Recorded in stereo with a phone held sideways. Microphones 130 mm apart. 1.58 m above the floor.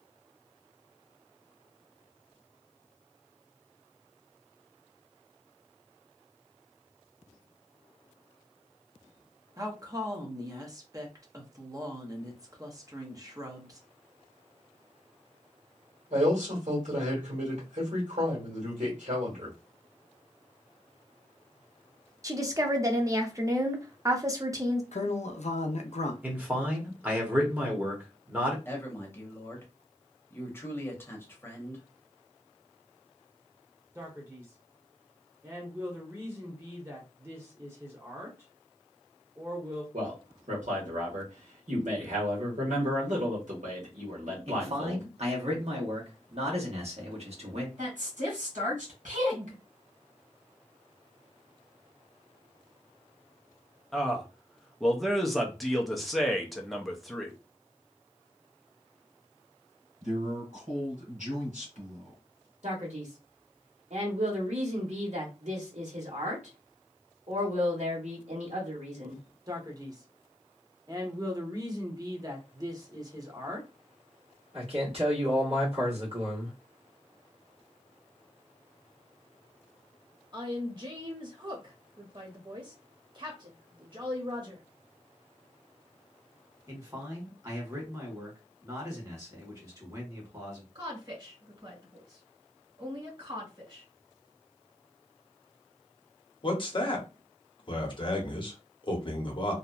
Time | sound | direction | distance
9.6 | a woman speaking | 25° right (ahead or behind) | 0.8 m
16.1 | a man speaking | 80° right | 1.4 m
22.2 | a woman speaking | 25° right (ahead or behind) | 0.6 m
24.9 | a man speaking | 60° left (ahead or behind) | 0.5 m
26.2 | a man speaking | 15° right (ahead or behind) | 0.9 m
28.6 | a man speaking | 20° left (ahead or behind) | 1.0 m
34.0 | a man speaking | 20° right (ahead or behind) | 1.0 m
39.9 | a man speaking | 70° right (ahead or behind) | 1.2 m
44.5 | a man speaking | 55° right (ahead or behind) | 1.1 m
47.8 | a woman speaking | 80° right | 1.7 m
53.9 | a man speaking | centre (ahead or behind) | 0.5 m
60.0 | a man speaking | 85° right | 1.7 m
62.6 | a man speaking | 65° right (ahead or behind) | 1.3 m
69.5 | a man speaking | 30° right (ahead or behind) | 0.9 m
74.5 | a man speaking | 50° right (ahead or behind) | 1.4 m
80.3 | a woman speaking | 40° right (ahead or behind) | 0.7 m
86.7 | a man speaking | 25° right (ahead or behind) | 1.5 m
90.8 | a woman speaking | 35° right (ahead or behind) | 1.7 m
96.4 | a man speaking | 40° left (ahead or behind) | 0.9 m